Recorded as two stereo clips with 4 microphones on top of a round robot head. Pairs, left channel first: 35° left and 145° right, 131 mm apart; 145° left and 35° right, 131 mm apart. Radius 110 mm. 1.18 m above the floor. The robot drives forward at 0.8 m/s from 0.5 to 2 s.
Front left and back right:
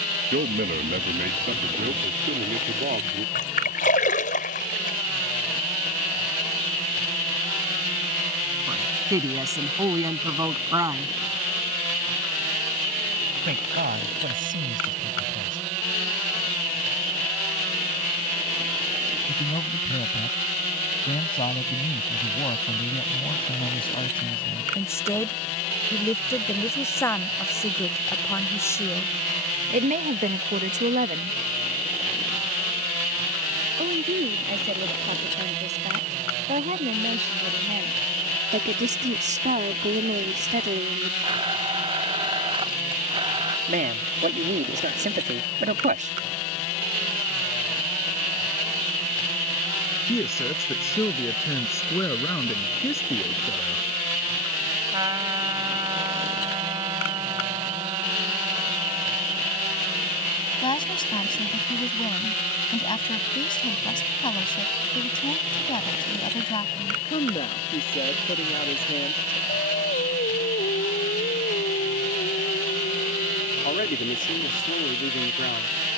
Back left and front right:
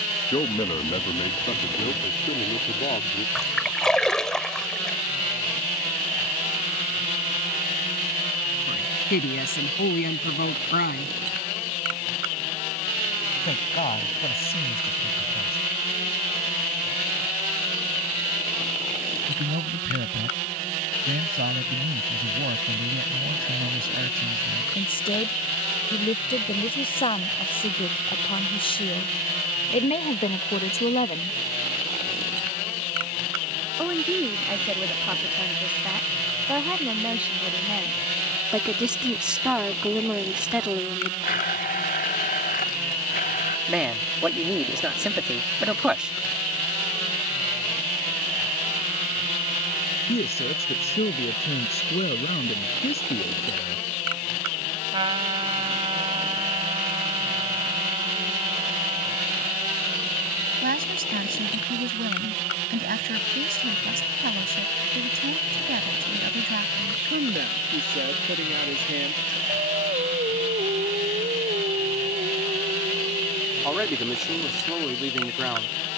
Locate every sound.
0.3 s a man speaking: 155° right; by 3.2 s 165° right
3.4 s a splash: 60° left
8.7 s a woman speaking: 145° left
13.4 s a man speaking: 165° right
19.3 s a man speaking: 20° right
24.8 s a woman speaking: 100° left
29.7 s a woman speaking: 170° right
33.8 s a woman speaking: 115° right
38.5 s a woman speaking: 115° right
41.2 s a blender: 160° left
43.7 s a man speaking: 115° right
50.1 s a man speaking: 105° left
54.9 s a trumpet: 85° right
60.6 s a woman speaking: 25° right
67.0 s a woman speaking: 15° right
69.5 s singing: 10° left
73.6 s a man speaking: 55° left